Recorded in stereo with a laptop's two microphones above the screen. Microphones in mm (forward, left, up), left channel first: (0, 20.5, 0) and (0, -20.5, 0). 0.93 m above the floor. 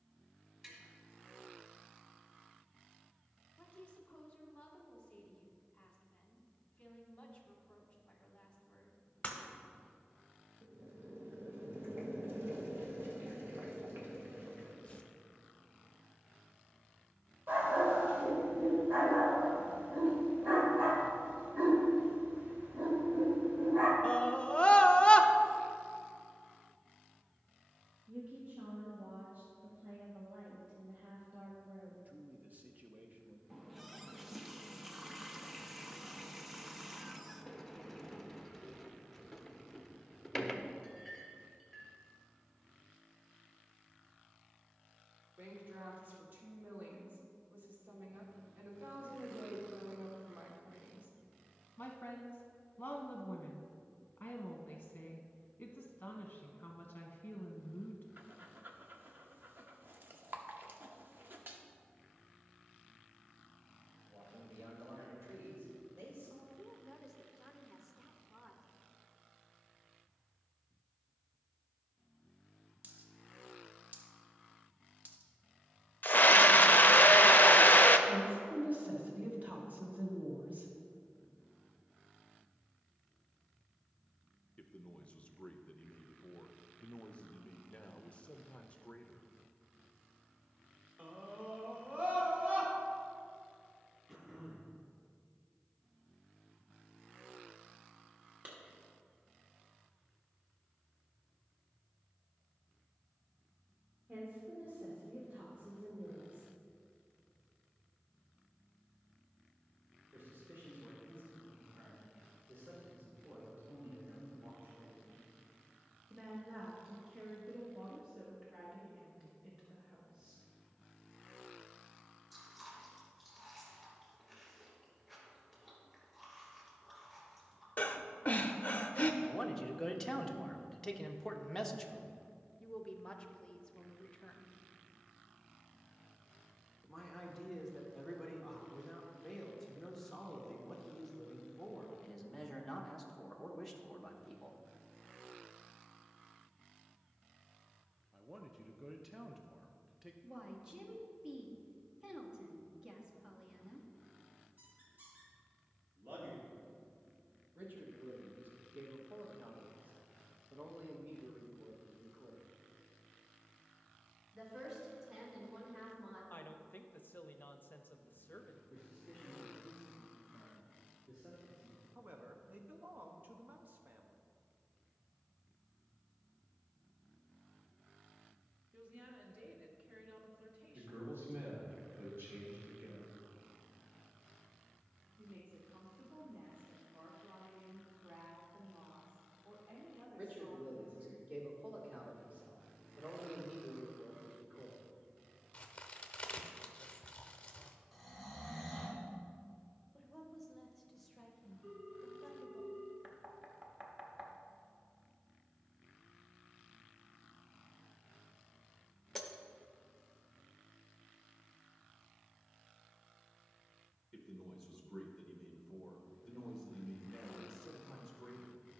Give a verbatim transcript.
What do you suppose your mother will say to you? Asked the man, feeling much reproached by her last word. Yuki-chan watched the play of a light in the half-dark road. Truly, the situation with bank drafts for two millions was his summing up, and a thousand a day piling up for my remains. My friends, long live women. I am only saying, it's astonishing how much I feel in the mood. Walking beyond the line of trees, they saw. You have noticed that Johnny has stopped crying. What's the necessity of toxins in wars? If the noise was great that he made before, the noise that he made now is sometimes greater. Hence the necessity of toxins in wars. Her suspicions were instantly confirmed. The substance employed was only an unwashed residue. The man laughed and carried the water-soaked raggedy anklet into the house. I wanted you to go to town tomorrow to take an important message home. You will be much pleased when we return. My idea is that everybody ought, without fail, to know solidly what he is living for. It is a measure not asked for or wished for by the people. I wanted you to go to town tomorrow to take... Why, Jimmy B. Pendleton, gasped Pollyanna. Luggage. Richard Williams gave a full account of himself, but only a meager report was recorded. The first ten and one half mile. I don't think the silly nonsense of the servant. Her suspicions were instantly confirmed. The substance employed. However, they belong to the mouse family. Josiana and David carried on a flirtation. The girl was mad, but it changed again. He makes a comfortable nest of bark rotting, grass, and moss, or any other Richard soft Williams material. Gave a full account of himself, but only a meager report was recorded. But what was left to strike him? The thunderbolt. If the noise was great that he made before, the noise that he made now is sometimes greater.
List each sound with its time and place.
0.6 s tapping: 15° right (ahead or behind), 2.5 m
3.6 s a woman speaking: 25° left (ahead or behind), 2.0 m
9.2 s breaking glass: 25° left (ahead or behind), 1.3 m
10.6 s boiling: 65° right (ahead or behind), 1.5 m
14.8 s tearing paper: 30° left (ahead or behind), 0.5 m
17.5 s a dog barking: 60° right (ahead or behind), 1.4 m
24.0 s a scream: 30° left (ahead or behind), 0.5 m
28.1 s a woman speaking: 50° right (ahead or behind), 1.5 m
32.0 s a man speaking: 40° right (ahead or behind), 0.8 m
33.5 s a running tap: 5° right (ahead or behind), 0.7 m
37.5 s a sliding door: 5° left (ahead or behind), 0.7 m
40.8 s a clink: 10° right (ahead or behind), 1.3 m
45.4 s a woman speaking: 50° right (ahead or behind), 1.9 m
51.8 s a woman speaking: 45° left (ahead or behind), 0.9 m
58.2 s breathing: 55° right (ahead or behind), 0.8 m
64.1 s a man speaking: 80° right, 3 m
66.6 s a woman speaking: 5° right (ahead or behind), 0.8 m
72.8 s a dropped coin: 45° right (ahead or behind), 0.6 m
76.0 s a scream: 45° left (ahead or behind), 0.7 m
78.1 s a woman speaking: 45° right (ahead or behind), 1.3 m
84.6 s a man speaking: 30° left (ahead or behind), 0.6 m
91.0 s a scream: 40° right (ahead or behind), 3.5 m
94.1 s throat clearing: 10° right (ahead or behind), 3 m
98.5 s a clap: 30° right (ahead or behind), 1.4 m
104.1 s a woman speaking: 40° right (ahead or behind), 2.5 m
110.1 s a man speaking: 80° right, 2.5 m
116.1 s a woman speaking: 20° right (ahead or behind), 1.6 m
122.3 s chewing: 5° right (ahead or behind), 2 m
127.8 s breathing: 40° left (ahead or behind), 0.7 m
129.2 s a man speaking: 10° left (ahead or behind), 1.0 m
132.6 s a woman speaking: 25° left (ahead or behind), 0.6 m
136.8 s a man speaking: 5° left (ahead or behind), 1.3 m
142.0 s a man speaking: centre (ahead or behind), 1.1 m
148.1 s a man speaking: 10° right (ahead or behind), 0.5 m
150.2 s a woman speaking: 25° right (ahead or behind), 1.6 m
154.6 s a squeak: 45° right (ahead or behind), 3.5 m
156.0 s a man speaking: 70° right (ahead or behind), 2.5 m
157.6 s a man speaking: 50° right (ahead or behind), 1.3 m
164.3 s a woman speaking: 15° right (ahead or behind), 3 m
166.3 s a woman speaking: 50° left (ahead or behind), 0.7 m
168.7 s a man speaking: 20° right (ahead or behind), 2.5 m
171.9 s a man speaking: 50° right (ahead or behind), 1.0 m
178.7 s a woman speaking: 35° right (ahead or behind), 0.9 m
180.7 s a man speaking: 80° right, 2.5 m
185.2 s a woman speaking: 55° right (ahead or behind), 2 m
190.2 s a man speaking: 35° right (ahead or behind), 2 m
195.5 s a crack: 25° left (ahead or behind), 0.8 m
197.9 s snoring: centre (ahead or behind), 2.0 m
199.9 s a woman speaking: centre (ahead or behind), 1.0 m
201.6 s a ringtone: 10° right (ahead or behind), 1.6 m
203.0 s knocking: 25° right (ahead or behind), 0.7 m
209.2 s breaking glass: 10° left (ahead or behind), 0.6 m
214.1 s a man speaking: 5° right (ahead or behind), 1.0 m